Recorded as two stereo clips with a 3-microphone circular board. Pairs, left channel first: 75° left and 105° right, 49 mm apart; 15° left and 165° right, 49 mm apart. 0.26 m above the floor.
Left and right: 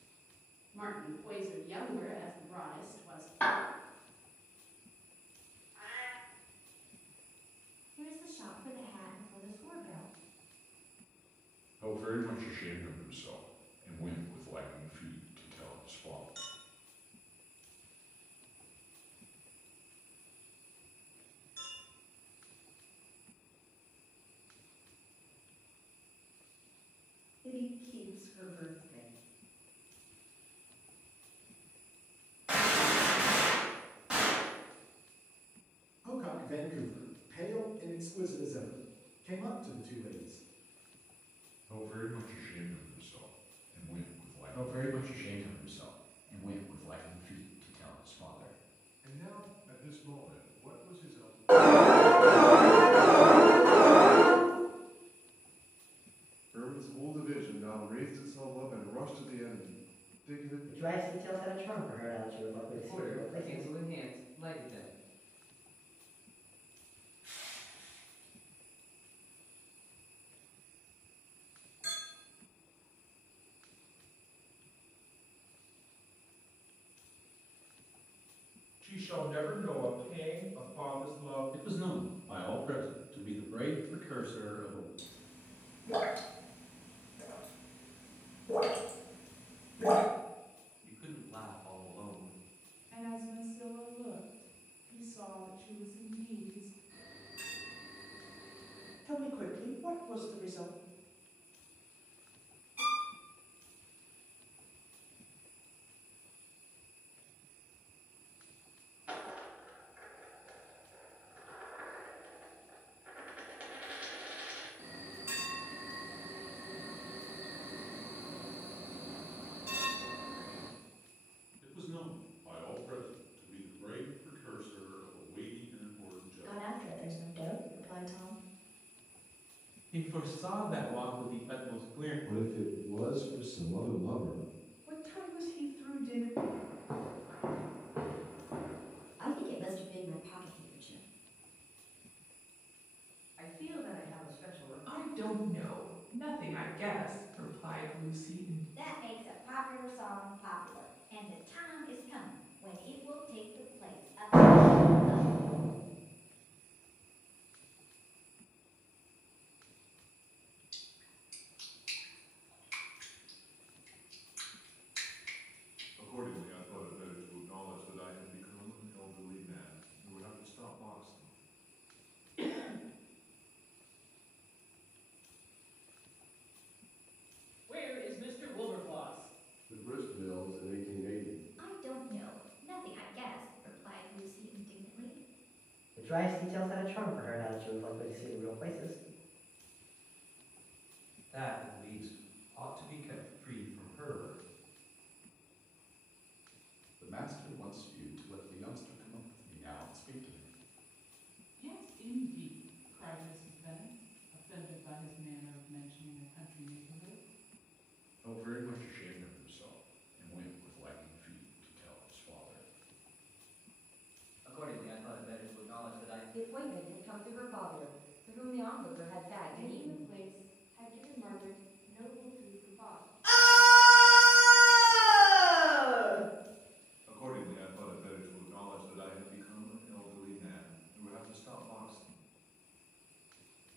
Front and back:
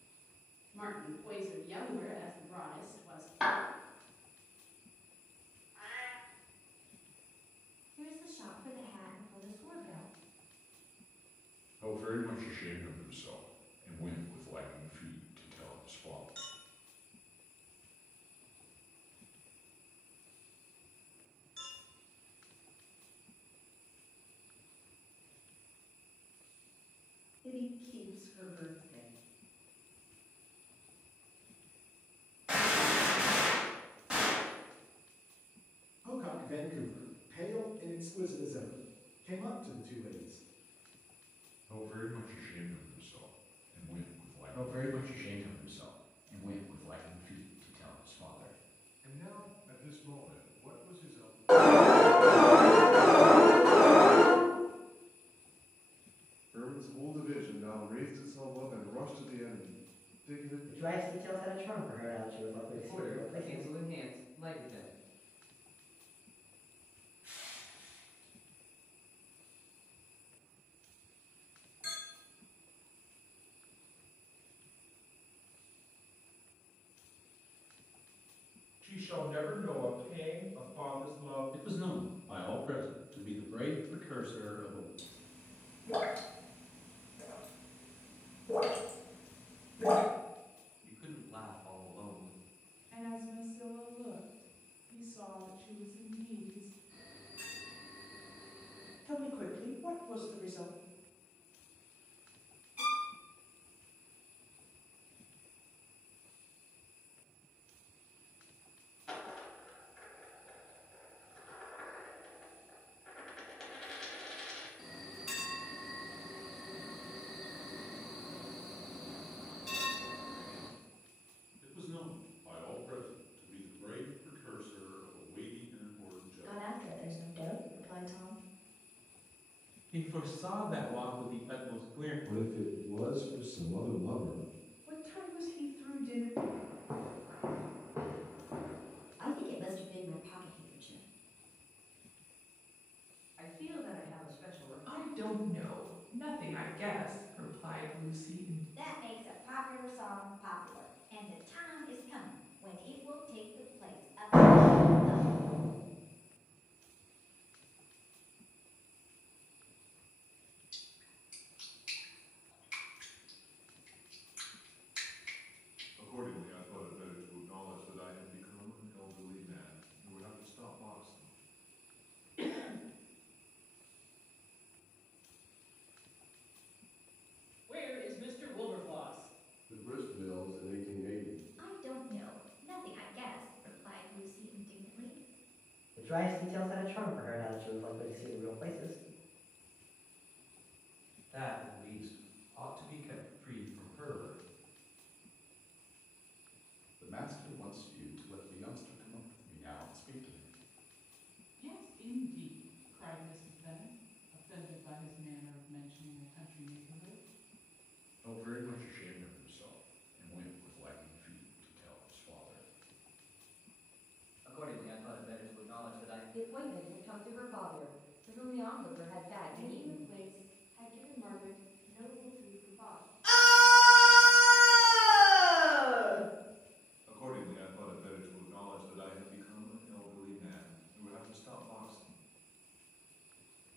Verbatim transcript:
Martin Poyser Younger as the broadest was Here's the shop for the hat and for the sword belt. Felt very much ashamed of himself and went with lagging feet to tell his father. It keeps her birthday. Pocock Vancouver, pale and exquisite as ever, came up to the two ladies. Felt very much ashamed of himself and went with lagging Felt very much ashamed of himself and went with lagging feet to tell his father. And now, at this moment, what was his own? Herman's whole division now raised itself up and rushed to the enemy. Taking it. The drive details had a charm for her out of your lovely spirit. Cancel in hands, like it then. She shall never know a pang of father's love. It was known by all present to be the brave precursor of a You couldn't laugh all alone. And as Messilla looked, he saw that she was indeed his. Tell me quickly, what was the result? He foresaw that walk with the utmost clearness. What if it was for some other lover? What time was he through dinner? I think it must have been my pocket handkerchief. I feel that I have a special room. I don't know. Nothing, I guess, replied Lucy. That makes a popular song popular, and the time is coming when it will take the place of Accordingly, I thought it better to acknowledge that I had become an elderly man and would have to stop Boston. Where is Mister Wilberfloss? The Bristvilles in eighteen eighty. I don't know. Nothing, I guess, replied Lucy indignantly. The driest details had a charm for her now that she was likely to see the real places. That, at least, ought to be kept free from her. The master wants you to let the youngster come up with me now and speak to me. Yes, indeed, cried Missus Bennet, offended by his manner of mentioning a country neighborhood. Felt very much ashamed of himself and went with lagging feet to tell his father. Accordingly, I thought it better to acknowledge that I... The appointment had come to her father, to whom the onlooker had tagged and eaten the place, had given Margaret no food for thought. Accordingly, I thought it better to acknowledge that I had become an elderly man and would have to stop boxing.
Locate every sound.
0.7 s a woman speaking: 105° right, 1.3 m
3.4 s a clap: 115° left, 1.1 m
5.8 s a cat meowing: 90° right, 1.0 m
8.0 s a woman speaking: 110° right, 1.5 m
11.8 s a man speaking: 60° right, 1.0 m
16.4 s a clink: 10° left, 0.5 m
21.6 s a clink: 90° left, 0.9 m
27.4 s a woman speaking: 90° left, 1.2 m
32.5 s a gunshot: 130° right, 1.3 m
36.0 s a man speaking: 175° left, 1.8 m
41.7 s a man speaking: 155° left, 1.8 m
44.5 s a man speaking: 160° left, 1.9 m
49.0 s a man speaking: 115° right, 1.6 m
51.5 s an alarm: 85° right, 0.8 m
56.5 s a man speaking: 155° right, 1.0 m
60.7 s a man speaking: 120° right, 1.9 m
62.7 s a man speaking: 130° left, 1.6 m
67.2 s crushing: 135° right, 1.6 m
71.8 s a clink: 110° right, 1.5 m
78.8 s a woman speaking: 160° left, 1.6 m
81.5 s a man speaking: 105° right, 1.7 m
85.0 s a pop: 50° left, 1.0 m
90.9 s a man speaking: 125° left, 0.9 m
92.9 s a woman speaking: 115° right, 1.8 m
96.9 s a bell: 135° right, 1.8 m
99.0 s a woman speaking: 35° right, 1.2 m
102.8 s a violin: 125° right, 0.8 m
109.1 s a dropped coin: 60° right, 0.7 m
114.8 s a bell: 70° right, 0.5 m
121.6 s a man speaking: 25° right, 1.3 m
126.4 s a woman speaking: 165° left, 1.7 m
129.9 s a man speaking: 150° right, 1.2 m
132.2 s a man speaking: 155° right, 1.6 m
134.9 s a woman speaking: 155° right, 1.4 m
136.4 s footsteps: 130° left, 0.6 m; by 139.1 s 130° right, 1.2 m
139.2 s a woman speaking: 145° left, 1.8 m
143.4 s a man speaking: 75° left, 1.3 m
144.9 s a woman speaking: 125° right, 0.9 m
148.8 s a woman speaking: 90° left, 1.3 m
154.3 s a door slam: 135° right, 1.0 m
160.7 s a splash: 145° left, 1.7 m
166.0 s a man speaking: 170° left, 1.0 m
172.4 s a cough: 160° right, 1.3 m
177.7 s a woman speaking: 85° left, 1.1 m
179.7 s a man speaking: 70° left, 1.2 m
181.6 s a woman speaking: 170° left, 0.9 m
186.0 s a man speaking: 165° right, 1.7 m
191.3 s a man speaking: 160° left, 1.9 m
197.0 s a man speaking: 15° right, 1.1 m
201.6 s a woman speaking: 110° right, 1.6 m
208.2 s a man speaking: 130° right, 1.2 m
214.4 s a man speaking: 25° right, 1.2 m
216.3 s a woman speaking: 35° right, 1.6 m
219.5 s a woman speaking: 90° right, 1.3 m
223.2 s a scream: 90° left, 1.3 m
227.1 s a man speaking: 105° right, 1.0 m